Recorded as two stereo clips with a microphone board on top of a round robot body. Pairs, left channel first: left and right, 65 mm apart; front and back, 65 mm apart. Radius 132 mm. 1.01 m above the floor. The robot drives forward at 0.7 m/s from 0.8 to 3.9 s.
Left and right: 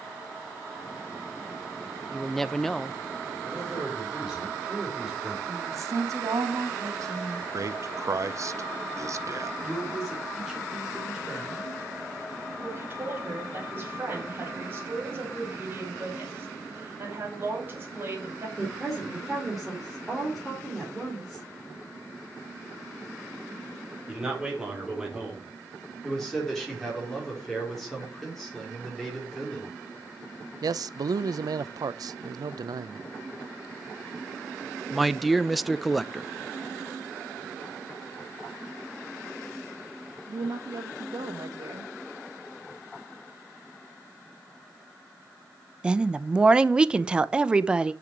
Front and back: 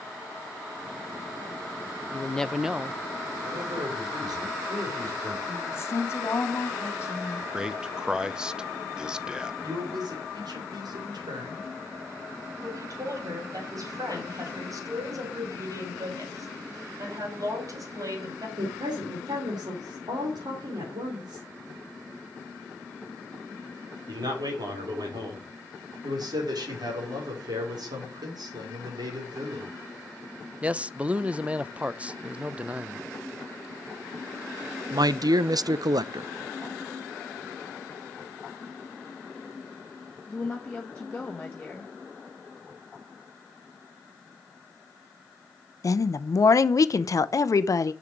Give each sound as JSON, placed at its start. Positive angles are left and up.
{"t": 2.1, "sound": "a woman speaking", "azimuth_deg": 10, "distance_m": 0.8}
{"t": 3.4, "sound": "a man speaking", "azimuth_deg": -170, "distance_m": 4.5}
{"t": 5.5, "sound": "a woman speaking", "azimuth_deg": -50, "distance_m": 1.8}
{"t": 7.5, "sound": "a man speaking", "azimuth_deg": -105, "distance_m": 0.8}
{"t": 9.6, "sound": "a man speaking", "azimuth_deg": -175, "distance_m": 3.5}
{"t": 12.6, "sound": "a woman speaking", "azimuth_deg": -150, "distance_m": 5.5}
{"t": 18.6, "sound": "a woman speaking", "azimuth_deg": 180, "distance_m": 3.5}
{"t": 24.1, "sound": "a man speaking", "azimuth_deg": -175, "distance_m": 4.0}
{"t": 26.0, "sound": "a man speaking", "azimuth_deg": 175, "distance_m": 4.0}
{"t": 30.6, "sound": "a man speaking", "azimuth_deg": -110, "distance_m": 0.5}
{"t": 34.9, "sound": "a man speaking", "azimuth_deg": 180, "distance_m": 0.5}
{"t": 40.3, "sound": "a woman speaking", "azimuth_deg": -75, "distance_m": 1.4}
{"t": 45.8, "sound": "a woman speaking", "azimuth_deg": -15, "distance_m": 0.9}